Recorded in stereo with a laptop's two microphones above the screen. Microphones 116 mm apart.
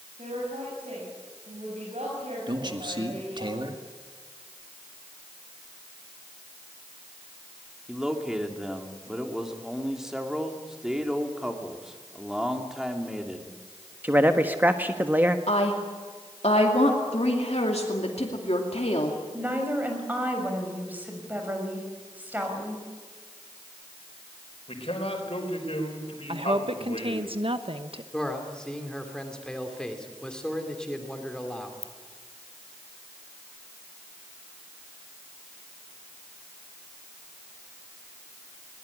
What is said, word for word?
They were quite safe and would be well cared for. Don't you see, Taylor? He located them, but it was only several staid old couples, a long time mated. She read every scrap she could lay her. I, I want three hairs from the tip of your tail. Neither am I one of you, said Beverly, stoutly. We cannot go to him to be I hope it contains nothing to... Dora, seeing her friend's pale face, was sorry that she had wondered aloud.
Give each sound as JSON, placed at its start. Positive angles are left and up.
{"t": 0.2, "sound": "a woman speaking", "side_deg": -65, "distance_m": 7.5}
{"t": 2.5, "sound": "a man speaking", "side_deg": -40, "distance_m": 1.9}
{"t": 7.9, "sound": "a man speaking", "side_deg": -5, "distance_m": 3.0}
{"t": 14.0, "sound": "a man speaking", "side_deg": -15, "distance_m": 1.4}
{"t": 15.5, "sound": "a woman speaking", "side_deg": 65, "distance_m": 2.5}
{"t": 19.3, "sound": "a woman speaking", "side_deg": -15, "distance_m": 6.0}
{"t": 24.7, "sound": "a man speaking", "side_deg": 60, "distance_m": 4.0}
{"t": 26.3, "sound": "a woman speaking", "side_deg": -50, "distance_m": 1.2}
{"t": 28.1, "sound": "a man speaking", "side_deg": 5, "distance_m": 2.5}
{"t": 31.8, "sound": "a ringtone", "side_deg": -75, "distance_m": 2.5}